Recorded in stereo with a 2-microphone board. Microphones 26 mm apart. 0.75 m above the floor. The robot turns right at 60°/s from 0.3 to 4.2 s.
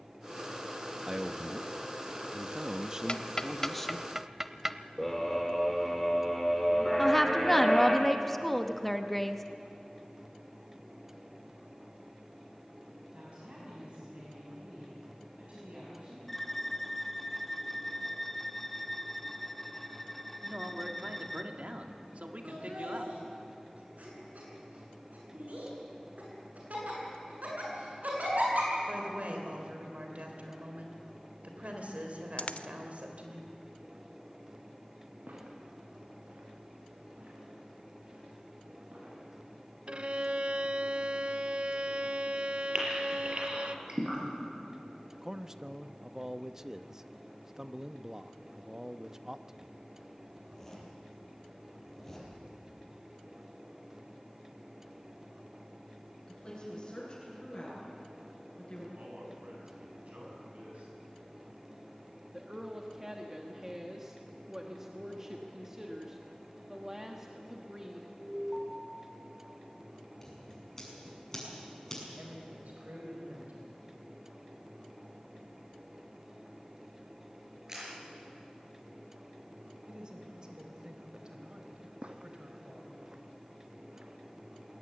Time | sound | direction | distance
1.1 | a man speaking | 155° right | 0.7 m
3.1 | ticking | 40° left (ahead or behind) | 0.7 m
5.0 | a scream | 5° left (ahead or behind) | 2 m
7.0 | a woman speaking | 5° left (ahead or behind) | 1.0 m
13.1 | a woman speaking | 50° right (ahead or behind) | 5.5 m
16.3 | a violin | 5° left (ahead or behind) | 0.8 m
20.4 | a man speaking | 55° right (ahead or behind) | 1.8 m
22.4 | laughter | 70° right (ahead or behind) | 8 m
28.9 | a woman speaking | 55° right (ahead or behind) | 3.5 m
32.4 | a dropped coin | 60° left (ahead or behind) | 0.6 m
35.3 | footsteps | 80° right | 6 m
39.9 | a violin | 45° right (ahead or behind) | 0.8 m
42.8 | a gasp | 35° right (ahead or behind) | 6 m
45.2 | a man speaking | 20° right (ahead or behind) | 0.7 m
50.4 | a zipper | 15° left (ahead or behind) | 6.5 m
56.3 | a woman speaking | 30° left (ahead or behind) | 8.5 m
59.0 | a man speaking | 60° right (ahead or behind) | 7 m
62.3 | a woman speaking | 20° right (ahead or behind) | 1.4 m
68.2 | an alarm | 30° left (ahead or behind) | 5 m
70.2 | scissors | 15° left (ahead or behind) | 7 m
72.2 | a man speaking | 70° right (ahead or behind) | 4 m
77.7 | a camera shutter | 20° right (ahead or behind) | 7 m
79.9 | a woman speaking | 35° right (ahead or behind) | 3 m
82.0 | footsteps | 45° right (ahead or behind) | 1.6 m